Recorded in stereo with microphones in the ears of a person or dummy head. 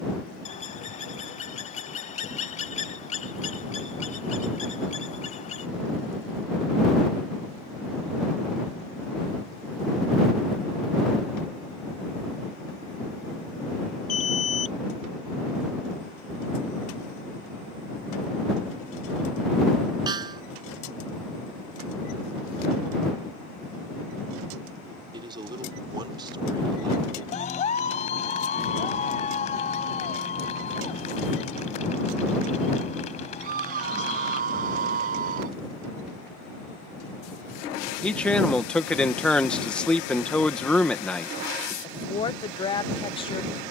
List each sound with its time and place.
0.5 s a bird: 45° left (ahead or behind)
14.1 s an alarm: 40° left (ahead or behind)
20.1 s a snare drum: 30° right (ahead or behind)
25.1 s a man speaking: 30° right (ahead or behind)
27.3 s a clap: 40° left (ahead or behind)
33.4 s a scream: 55° right (ahead or behind)
38.0 s a man speaking: 10° left (ahead or behind)
41.8 s a woman speaking: 35° left (ahead or behind)